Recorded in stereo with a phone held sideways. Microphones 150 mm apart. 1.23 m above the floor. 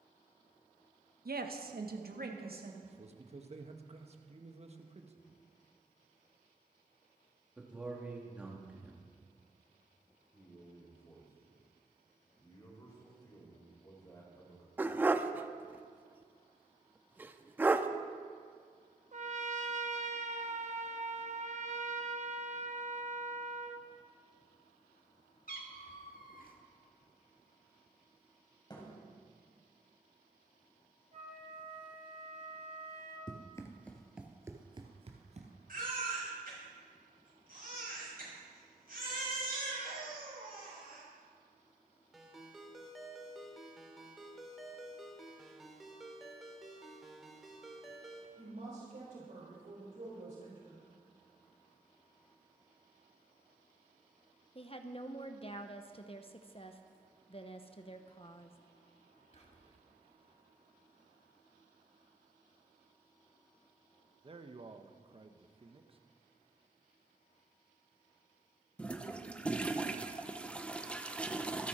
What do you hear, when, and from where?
1.2 s a woman speaking: 75° right (ahead or behind), 1.1 m; by 2.7 s 90° right, 2.5 m
2.8 s a man speaking: 45° right (ahead or behind), 1.3 m
7.6 s a man speaking: 10° right (ahead or behind), 3 m
10.3 s a man speaking: 25° left (ahead or behind), 4.5 m
14.8 s a dog barking: 10° right (ahead or behind), 0.6 m
19.1 s a trumpet: 50° right (ahead or behind), 0.9 m
25.5 s a cat meowing: 70° left (ahead or behind), 1.7 m
28.7 s a thud: 30° left (ahead or behind), 4 m
31.1 s a flute: 50° right (ahead or behind), 3 m
33.3 s running footsteps: 30° left (ahead or behind), 1.5 m; by 35.5 s 50° right (ahead or behind), 1.9 m
35.7 s a baby crying: 75° right (ahead or behind), 6 m
42.1 s a ringtone: centre (ahead or behind), 1.8 m
48.4 s a woman speaking: 60° right (ahead or behind), 4.5 m
54.5 s a woman speaking: 40° left (ahead or behind), 0.8 m
59.3 s whispering: 50° left (ahead or behind), 3 m
64.2 s a man speaking: 35° right (ahead or behind), 0.9 m
68.8 s a toilet flushing: 5° left (ahead or behind), 0.7 m